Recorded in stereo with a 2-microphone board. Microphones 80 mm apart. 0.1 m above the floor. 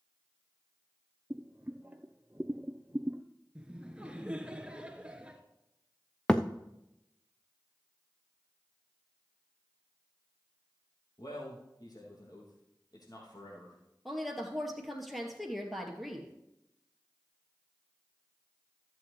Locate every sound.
1.3 s boiling: 20° right (ahead or behind), 0.6 m
3.5 s laughter: 10° right (ahead or behind), 1.2 m
6.3 s a thud: 10° left (ahead or behind), 0.8 m
11.2 s a man speaking: 55° left (ahead or behind), 4 m
14.1 s a woman speaking: centre (ahead or behind), 1.9 m